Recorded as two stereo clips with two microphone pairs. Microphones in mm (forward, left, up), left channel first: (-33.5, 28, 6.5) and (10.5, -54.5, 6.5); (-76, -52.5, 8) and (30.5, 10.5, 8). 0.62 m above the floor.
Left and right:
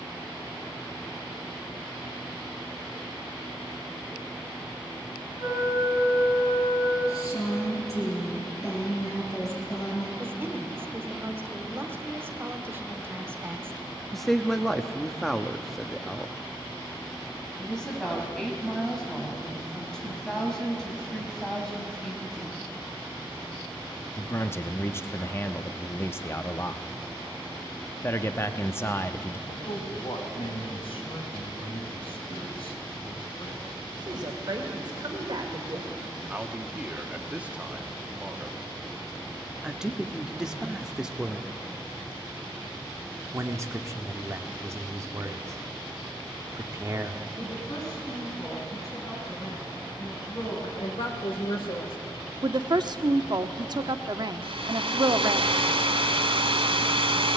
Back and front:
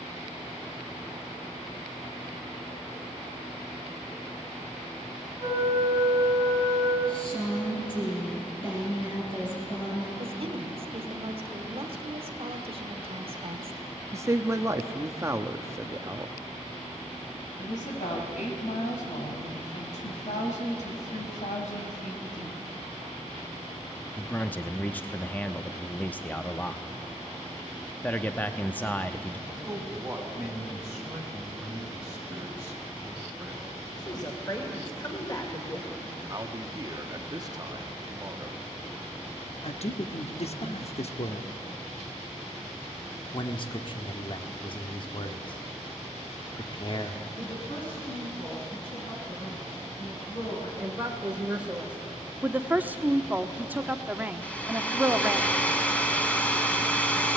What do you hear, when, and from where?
5.4 s a flute: 125° left, 6.5 m
7.1 s a woman speaking: 165° left, 7 m
10.2 s a woman speaking: straight ahead, 1.9 m
14.1 s a man speaking: 30° left, 0.7 m
17.6 s a woman speaking: 160° right, 4 m
24.2 s a man speaking: 150° left, 0.7 m
29.5 s a man speaking: 115° left, 4 m
34.0 s a woman speaking: 95° right, 2.5 m
36.3 s a man speaking: straight ahead, 1.3 m
39.6 s a man speaking: 140° right, 1.1 m
43.3 s a man speaking: 110° right, 1.3 m
47.4 s a woman speaking: 170° left, 7 m
50.8 s a woman speaking: 110° left, 2 m
52.4 s a woman speaking: 45° right, 0.9 m
54.4 s a hair dryer: 70° right, 1.3 m